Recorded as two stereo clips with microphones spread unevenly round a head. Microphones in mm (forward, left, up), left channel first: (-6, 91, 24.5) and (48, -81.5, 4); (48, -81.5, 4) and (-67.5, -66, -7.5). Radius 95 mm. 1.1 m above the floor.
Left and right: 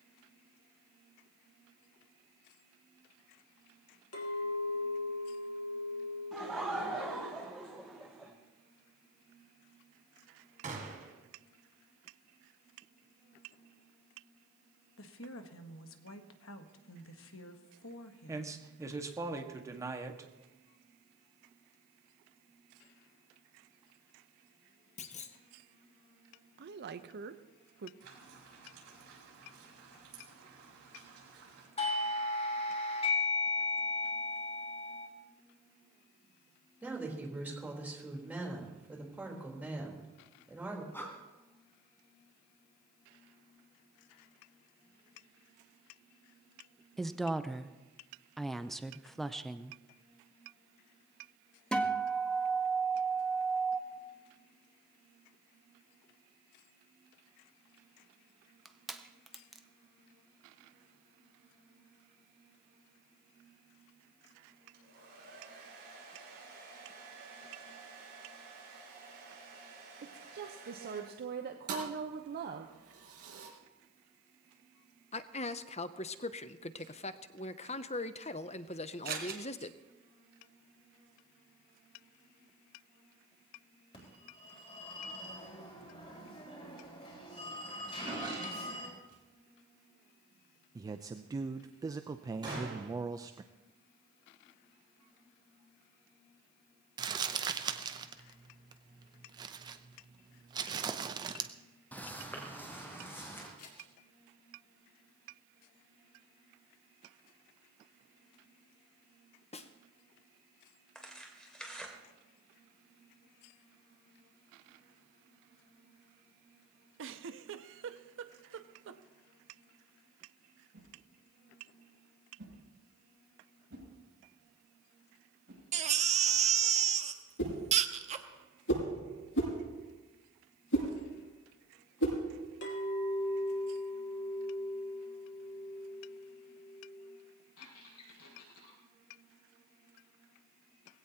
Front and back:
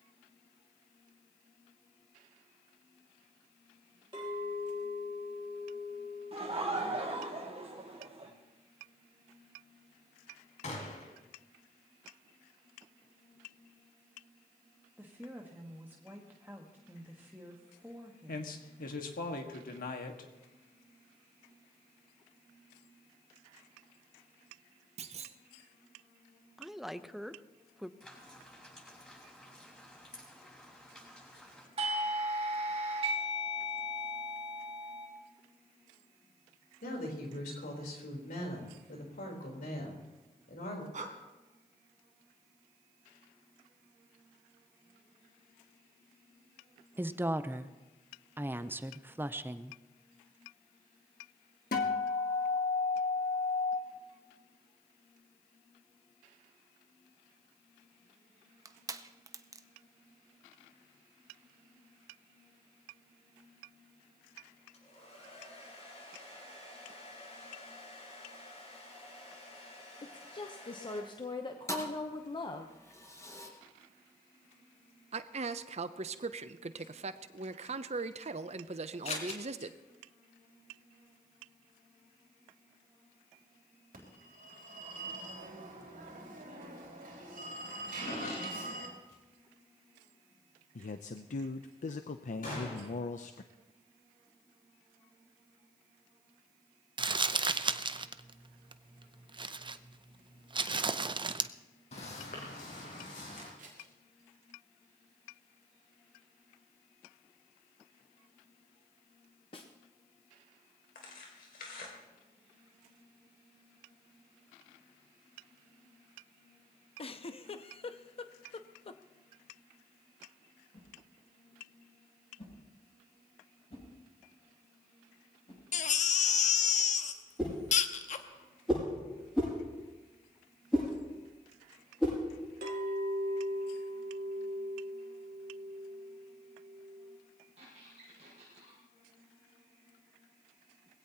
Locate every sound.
4.1 s a clink: 105° left, 3 m
6.3 s laughter: 160° right, 1.3 m
10.6 s a gunshot: 20° right, 2.5 m
15.0 s a woman speaking: 95° left, 1.4 m
18.3 s a man speaking: straight ahead, 1.8 m
25.0 s a clunk: 160° left, 0.7 m
26.6 s a woman speaking: 100° right, 0.8 m
28.0 s frying: 90° right, 7 m
31.8 s a doorbell: 165° left, 1.7 m
36.8 s a woman speaking: 10° left, 4 m
40.9 s breathing: 175° right, 2 m
47.0 s a woman speaking: 150° right, 0.6 m
51.7 s a guitar: 20° left, 1.6 m
58.6 s crushing: 155° right, 0.7 m
64.7 s a hair dryer: 35° right, 8.5 m
70.0 s a woman speaking: 60° right, 1.0 m
71.7 s a thud: 70° right, 4.5 m
75.1 s a man speaking: 165° left, 0.6 m
79.0 s scissors: 30° right, 3 m
83.9 s a phone ringing: 170° left, 3.5 m
87.9 s a drawer: 5° right, 4 m
90.8 s a man speaking: 5° right, 0.6 m
92.4 s a gunshot: 5° right, 9 m
97.0 s crumpling: 140° right, 0.7 m
101.9 s footsteps: 30° left, 2.5 m
103.6 s scissors: 120° left, 2.5 m
109.5 s a snare drum: 50° left, 1.0 m
111.0 s tearing paper: 20° left, 2.5 m
117.0 s a giggle: 50° right, 0.8 m
120.7 s a whoosh: 45° right, 7.5 m
125.7 s a baby crying: 15° right, 0.9 m
127.4 s a whoosh: 85° left, 8 m
132.6 s a clink: 145° left, 2.5 m
137.6 s a squeak: 110° left, 5 m